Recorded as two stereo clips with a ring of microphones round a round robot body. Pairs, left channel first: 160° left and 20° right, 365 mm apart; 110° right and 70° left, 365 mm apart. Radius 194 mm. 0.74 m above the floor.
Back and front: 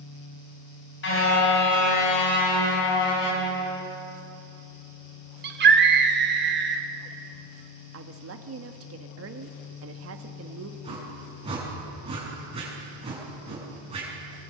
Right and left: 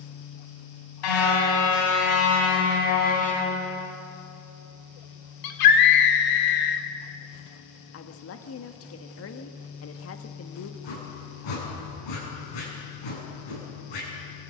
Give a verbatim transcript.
I was lucky enough to get it early, and it hasn't been moved.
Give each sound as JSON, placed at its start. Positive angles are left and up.
{"t": 1.0, "sound": "a car horn", "azimuth_deg": -145, "distance_m": 3.5}
{"t": 5.4, "sound": "a scream", "azimuth_deg": -85, "distance_m": 2.0}
{"t": 7.9, "sound": "a woman speaking", "azimuth_deg": -70, "distance_m": 1.5}
{"t": 10.8, "sound": "a whoosh", "azimuth_deg": -100, "distance_m": 8.5}